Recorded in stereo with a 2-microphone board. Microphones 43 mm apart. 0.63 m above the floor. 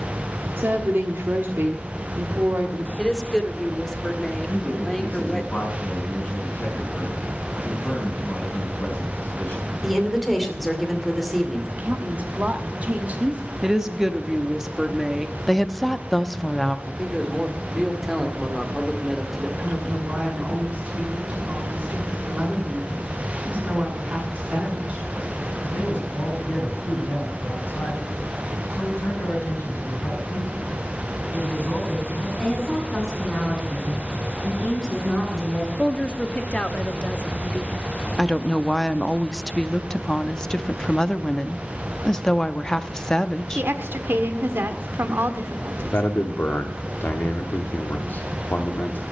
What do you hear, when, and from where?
0.6 s a woman speaking: 55° right (ahead or behind), 1.2 m
3.0 s a woman speaking: 10° left (ahead or behind), 1.5 m
4.5 s a man speaking: 30° left (ahead or behind), 5 m
9.8 s a woman speaking: centre (ahead or behind), 2.5 m
11.8 s a woman speaking: 35° right (ahead or behind), 1.2 m
13.6 s a woman speaking: 10° right (ahead or behind), 0.9 m
15.5 s a woman speaking: 5° left (ahead or behind), 0.6 m
16.9 s a man speaking: 5° right (ahead or behind), 2 m
19.6 s a woman speaking: 30° right (ahead or behind), 7.5 m
25.6 s a man speaking: 60° left (ahead or behind), 5.5 m
32.4 s a woman speaking: centre (ahead or behind), 7 m
35.8 s a woman speaking: 25° left (ahead or behind), 0.7 m
38.2 s a woman speaking: 15° left (ahead or behind), 0.5 m
43.5 s a woman speaking: 60° right (ahead or behind), 1.3 m
45.9 s a man speaking: 50° left (ahead or behind), 1.1 m